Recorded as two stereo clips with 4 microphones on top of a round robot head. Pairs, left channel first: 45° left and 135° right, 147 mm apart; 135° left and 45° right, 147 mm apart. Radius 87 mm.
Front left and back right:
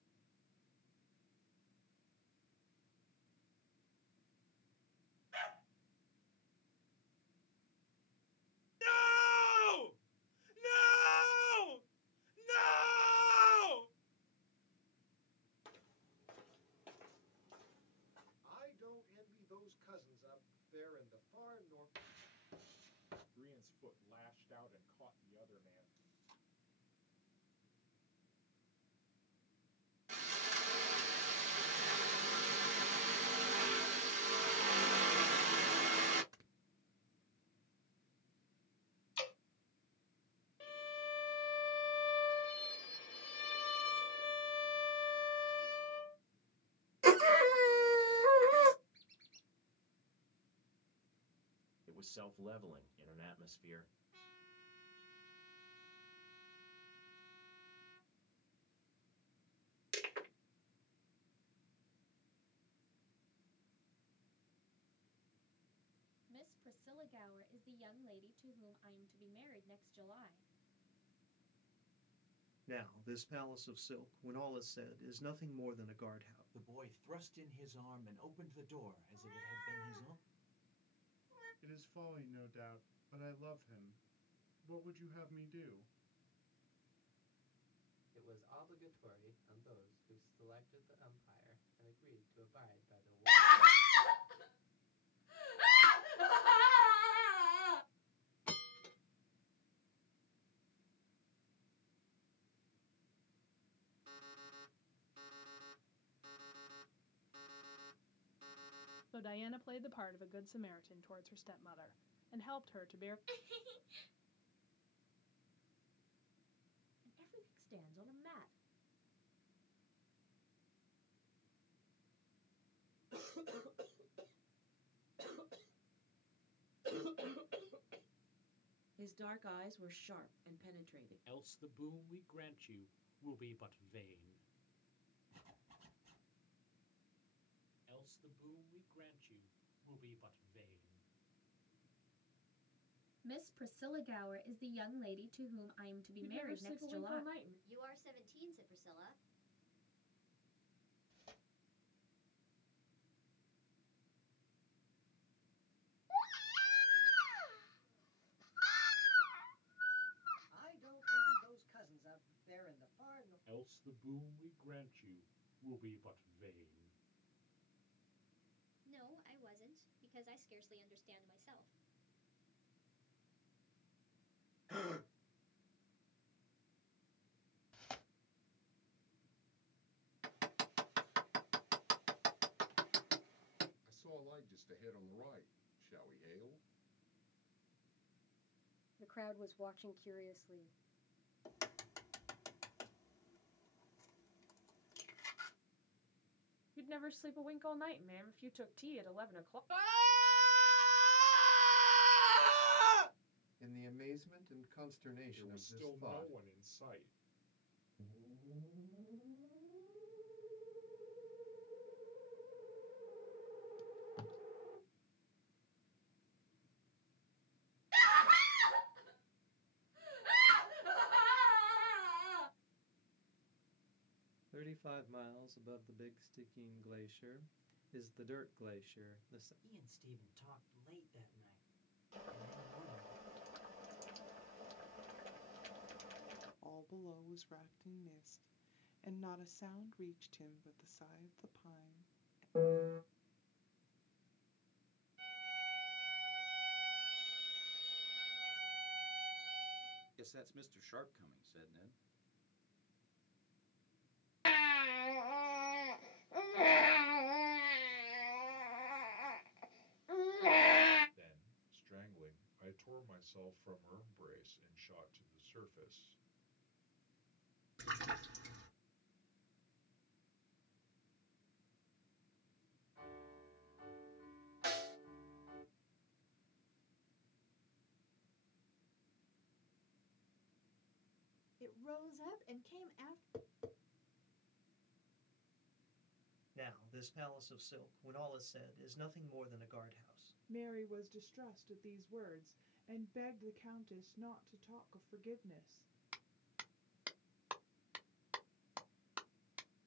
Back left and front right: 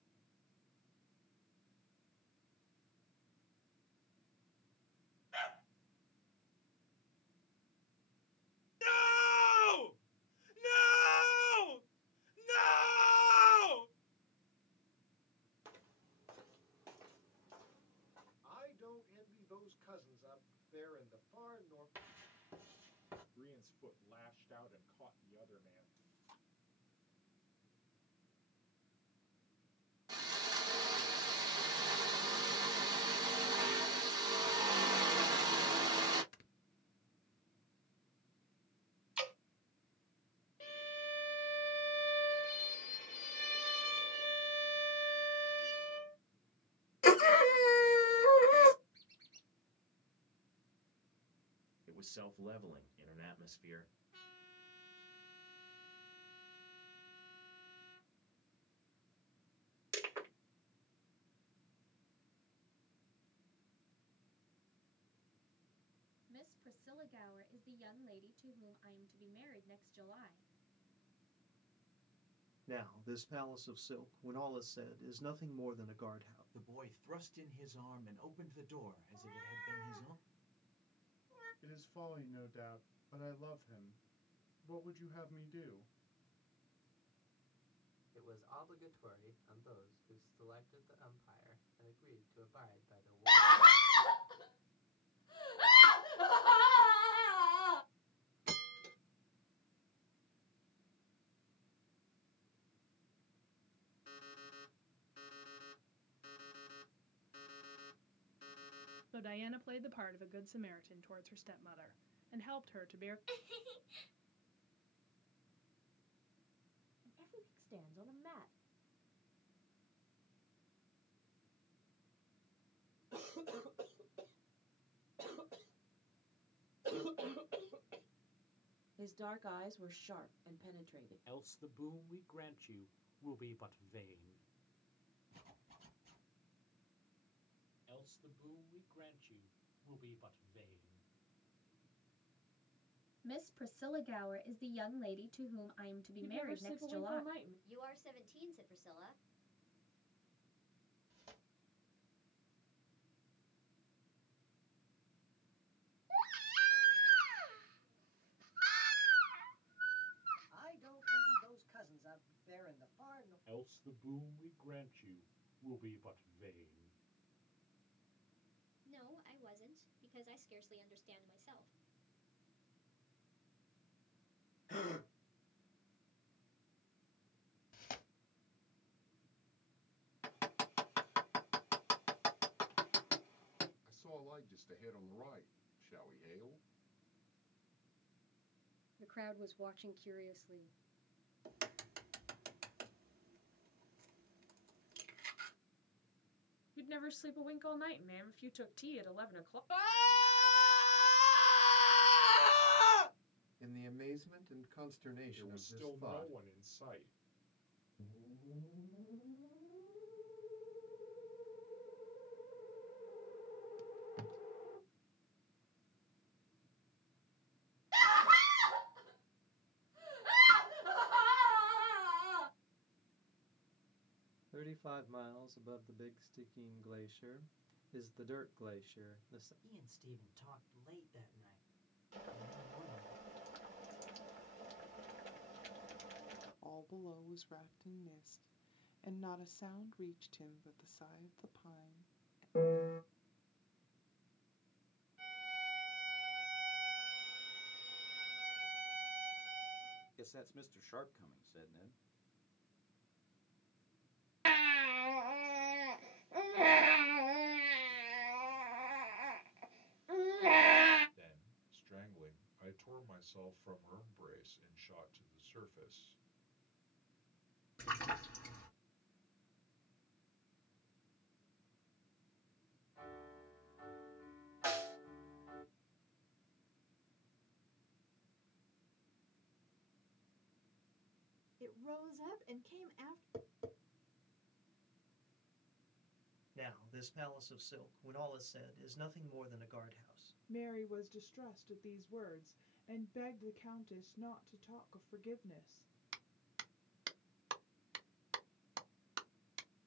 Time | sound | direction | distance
5.3 | a dog barking | 140° right | 1.4 m
8.8 | a scream | 95° left | 0.6 m
15.7 | footsteps | 15° left | 1.6 m
18.4 | a man speaking | 125° right | 1.7 m
21.9 | writing | 125° right | 0.9 m
23.4 | a man speaking | 145° right | 1.6 m
26.0 | chewing | 120° right | 1.7 m
30.1 | sawing | 105° right | 0.7 m
36.3 | snoring | 160° left | 0.6 m
39.2 | dripping | 30° left | 1.2 m
40.6 | a violin | 100° left | 0.8 m
47.0 | a scream | straight behind | 0.7 m
48.9 | a squeak | 110° right | 2.5 m
51.9 | a man speaking | 80° right | 1.1 m
54.1 | a trumpet | 95° right | 1.9 m
59.9 | crushing | 120° right | 2.0 m
66.3 | a woman speaking | 80° right | 1.3 m
72.7 | a man speaking | 110° right | 0.6 m
76.5 | a man speaking | 85° right | 1.0 m
79.1 | a cat meowing | 140° right | 2.5 m
81.6 | a man speaking | 160° right | 1.2 m
88.1 | a man speaking | 110° right | 2 m
93.3 | a scream | 70° left | 0.6 m
98.5 | a bell | 30° right | 1.3 m
104.1 | an alarm clock | straight behind | 1.1 m
109.1 | a woman speaking | 15° right | 0.6 m
113.3 | a giggle | 135° right | 2.0 m
117.0 | a woman speaking | 120° right | 0.8 m
123.1 | a cough | 120° right | 1.2 m
129.0 | a woman speaking | 115° right | 1.0 m
131.3 | a man speaking | 65° left | 0.5 m
135.3 | a zipper | 95° right | 2.0 m
137.9 | a man speaking | 110° right | 1.9 m
143.2 | a woman speaking | 140° right | 2.5 m
146.2 | a woman speaking | 110° right | 1.0 m
147.7 | a woman speaking | 135° right | 1.4 m
151.1 | tearing paper | 90° right | 1.5 m
156.1 | a baby crying | 20° right | 0.6 m
160.5 | a man speaking | 115° right | 2 m
163.5 | a man speaking | 125° right | 1.2 m
168.8 | a woman speaking | 95° right | 1.1 m
174.7 | a gasp | 140° left | 0.8 m
177.7 | tearing paper | 130° left | 0.7 m
180.2 | hammering | 150° right | 1.3 m
183.8 | a man speaking | 145° right | 1.4 m
189.0 | a woman speaking | 25° right | 0.6 m
191.4 | a crack | 25° right | 0.7 m
196.8 | a woman speaking | 145° left | 0.7 m
199.7 | a shout | 175° right | 0.6 m
203.6 | a man speaking | 100° right | 1.9 m
205.4 | a man speaking | 100° right | 2 m
208.0 | a whoosh | straight behind | 0.7 m
213.8 | tape being pulled | 15° right | 0.6 m
217.9 | a scream | 115° right | 1.1 m
224.5 | a man speaking | 110° right | 0.6 m
229.6 | a man speaking | 110° right | 2 m
232.1 | boiling | 95° right | 1.2 m
236.6 | a woman speaking | 85° left | 0.5 m
242.6 | a piano | 170° left | 0.7 m
245.2 | a violin | 130° right | 1.3 m
250.2 | a man speaking | 150° right | 0.6 m
254.4 | a baby crying | 5° right | 0.6 m
261.2 | a man speaking | 95° right | 1.4 m
267.8 | a splash | 145° right | 2.0 m
272.9 | a piano | 130° right | 2.5 m
274.6 | a snare drum | 120° right | 1.5 m
281.6 | a woman speaking | straight ahead | 0.7 m
283.3 | tapping | 55° right | 1.2 m
286.6 | a man speaking | 95° right | 1.5 m
290.5 | a woman speaking | 175° right | 0.5 m
296.1 | a clap | 55° right | 0.7 m